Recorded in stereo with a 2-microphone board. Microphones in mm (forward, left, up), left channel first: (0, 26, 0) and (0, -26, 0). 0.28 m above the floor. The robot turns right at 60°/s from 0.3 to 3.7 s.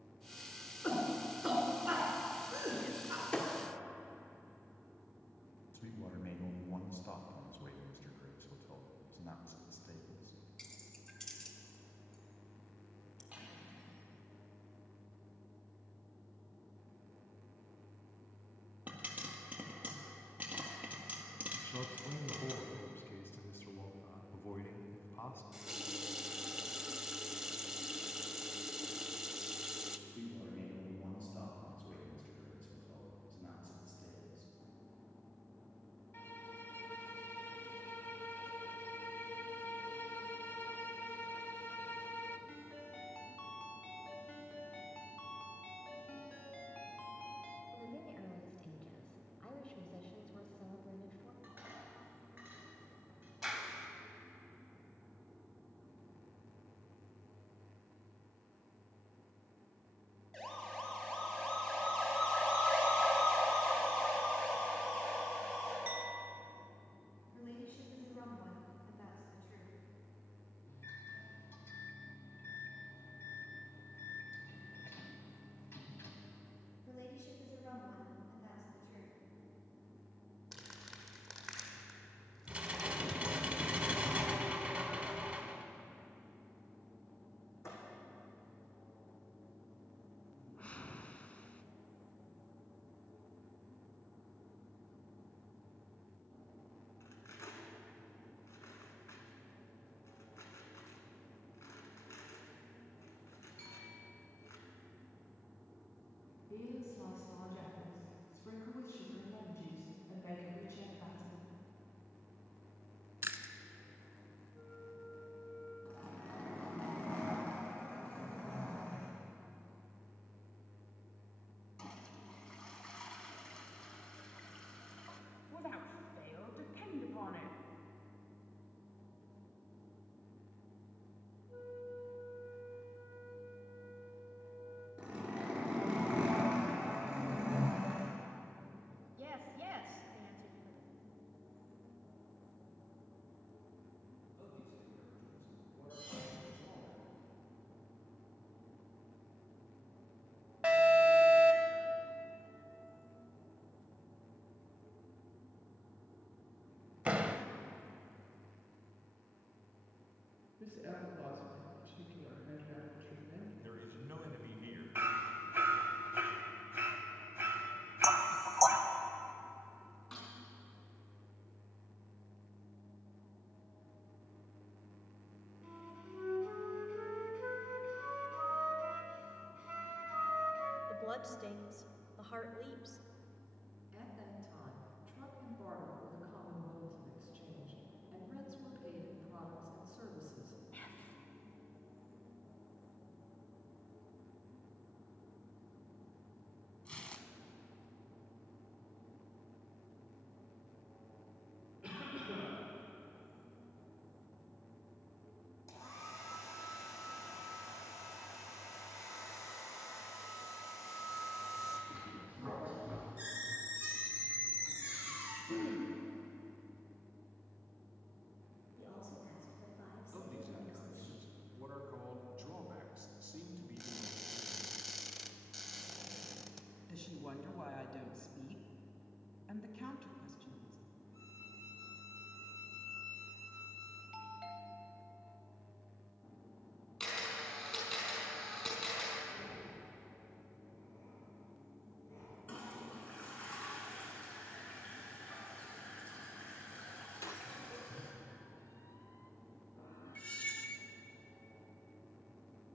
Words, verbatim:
Sweetwater made only one stop on his way to Mister Graves' hotel, and that was at the stables. I shall explain the whole of Philip's case to Mister Walcott, avoiding, if possible. Sweetwater made only one stop on his way to Mister Graves' hotel, and that was at the stables. In the very early stages, Irish musicians were celebrated for... Her ladyship is a rum one, if that's the truth. Her ladyship is a rum one, if that's the truth. Peel and slice large apples, sprinkle with sugar and lemon juice, and bake a rich egg batter. Without fail, depend upon it. Yes, yes, answered Philip. Obviously, Americans, what are called drawing. Miss Applebaum in particular had had a tremendous... There is no enemy near. The blood stings, the heart leaps. At that time, truck and barter were the common modes of exchange, and rents were paid in products and services. He also asked for five Of these advantages, what are called drawbacks seem to be the most common. Does she wonder why I don't speak? And the counter questions.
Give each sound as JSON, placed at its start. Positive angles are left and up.
{"t": 0.8, "sound": "a shout", "side_deg": 25, "distance_m": 3.0}
{"t": 3.3, "sound": "a thud", "side_deg": 30, "distance_m": 2.0}
{"t": 5.7, "sound": "a man speaking", "side_deg": 45, "distance_m": 1.8}
{"t": 10.6, "sound": "keys jangling", "side_deg": 10, "distance_m": 1.6}
{"t": 13.3, "sound": "cutlery clinking", "side_deg": -20, "distance_m": 5.0}
{"t": 18.9, "sound": "a pop", "side_deg": -30, "distance_m": 1.8}
{"t": 21.5, "sound": "a man speaking", "side_deg": 45, "distance_m": 1.8}
{"t": 25.5, "sound": "a running tap", "side_deg": -10, "distance_m": 0.7}
{"t": 30.1, "sound": "a man speaking", "side_deg": 35, "distance_m": 5.0}
{"t": 36.1, "sound": "a violin", "side_deg": 45, "distance_m": 0.8}
{"t": 42.5, "sound": "a ringtone", "side_deg": 30, "distance_m": 2.0}
{"t": 47.7, "sound": "a woman speaking", "side_deg": 20, "distance_m": 1.2}
{"t": 51.4, "sound": "dishes clattering", "side_deg": -35, "distance_m": 3.0}
{"t": 53.4, "sound": "a clap", "side_deg": 0, "distance_m": 1.8}
{"t": 60.3, "sound": "a siren", "side_deg": 15, "distance_m": 2.5}
{"t": 65.9, "sound": "a clink", "side_deg": -40, "distance_m": 0.7}
{"t": 67.3, "sound": "a woman speaking", "side_deg": 35, "distance_m": 2.0}
{"t": 70.7, "sound": "a microwave", "side_deg": 50, "distance_m": 1.9}
{"t": 76.9, "sound": "a woman speaking", "side_deg": 65, "distance_m": 5.0}
{"t": 80.5, "sound": "crumpling", "side_deg": 5, "distance_m": 2.5}
{"t": 82.5, "sound": "dishes clattering", "side_deg": -20, "distance_m": 1.4}
{"t": 87.6, "sound": "a thud", "side_deg": 65, "distance_m": 5.0}
{"t": 90.4, "sound": "a whoosh", "side_deg": 25, "distance_m": 0.6}
{"t": 97.0, "sound": "cutlery clinking", "side_deg": 70, "distance_m": 1.8}
{"t": 103.6, "sound": "a bell", "side_deg": 30, "distance_m": 4.5}
{"t": 106.5, "sound": "a woman speaking", "side_deg": 65, "distance_m": 2.5}
{"t": 113.2, "sound": "chewing", "side_deg": -55, "distance_m": 0.8}
{"t": 114.5, "sound": "a flute", "side_deg": 15, "distance_m": 6.5}
{"t": 115.8, "sound": "a zipper", "side_deg": 30, "distance_m": 4.0}
{"t": 121.8, "sound": "a toilet flushing", "side_deg": 15, "distance_m": 1.5}
{"t": 125.5, "sound": "a woman speaking", "side_deg": 45, "distance_m": 1.3}
{"t": 131.5, "sound": "a flute", "side_deg": -20, "distance_m": 5.5}
{"t": 135.0, "sound": "a zipper", "side_deg": -20, "distance_m": 4.0}
{"t": 139.2, "sound": "a woman speaking", "side_deg": -40, "distance_m": 1.1}
{"t": 144.4, "sound": "a man speaking", "side_deg": 45, "distance_m": 7.0}
{"t": 145.9, "sound": "a thud", "side_deg": 35, "distance_m": 4.0}
{"t": 150.6, "sound": "an alarm", "side_deg": -25, "distance_m": 1.4}
{"t": 157.1, "sound": "a door slam", "side_deg": -25, "distance_m": 0.7}
{"t": 160.6, "sound": "a woman speaking", "side_deg": -35, "distance_m": 5.0}
{"t": 163.6, "sound": "a man speaking", "side_deg": -50, "distance_m": 1.7}
{"t": 164.9, "sound": "hammering", "side_deg": -45, "distance_m": 1.3}
{"t": 168.0, "sound": "knocking", "side_deg": 0, "distance_m": 0.8}
{"t": 170.1, "sound": "a snare drum", "side_deg": 15, "distance_m": 5.0}
{"t": 175.6, "sound": "a flute", "side_deg": -25, "distance_m": 2.0}
{"t": 180.9, "sound": "a woman speaking", "side_deg": 0, "distance_m": 0.9}
{"t": 183.9, "sound": "a woman speaking", "side_deg": -20, "distance_m": 3.5}
{"t": 190.7, "sound": "whispering", "side_deg": 35, "distance_m": 1.5}
{"t": 196.8, "sound": "tearing paper", "side_deg": 25, "distance_m": 1.0}
{"t": 201.8, "sound": "a cough", "side_deg": -20, "distance_m": 5.5}
{"t": 205.7, "sound": "a hair dryer", "side_deg": 75, "distance_m": 2.5}
{"t": 211.9, "sound": "a squeak", "side_deg": -30, "distance_m": 7.0}
{"t": 215.5, "sound": "throat clearing", "side_deg": 50, "distance_m": 3.5}
{"t": 218.8, "sound": "a woman speaking", "side_deg": 45, "distance_m": 4.5}
{"t": 220.1, "sound": "a man speaking", "side_deg": -25, "distance_m": 2.5}
{"t": 223.8, "sound": "crushing", "side_deg": 5, "distance_m": 0.8}
{"t": 226.9, "sound": "a woman speaking", "side_deg": 15, "distance_m": 1.7}
{"t": 231.1, "sound": "a violin", "side_deg": 75, "distance_m": 3.5}
{"t": 234.1, "sound": "a doorbell", "side_deg": -10, "distance_m": 1.8}
{"t": 237.0, "sound": "a camera shutter", "side_deg": 15, "distance_m": 5.0}
{"t": 239.3, "sound": "breathing", "side_deg": 70, "distance_m": 2.5}
{"t": 242.5, "sound": "a toilet flushing", "side_deg": 30, "distance_m": 3.0}
{"t": 247.2, "sound": "a squeak", "side_deg": 80, "distance_m": 1.0}
{"t": 250.2, "sound": "a squeak", "side_deg": 30, "distance_m": 0.9}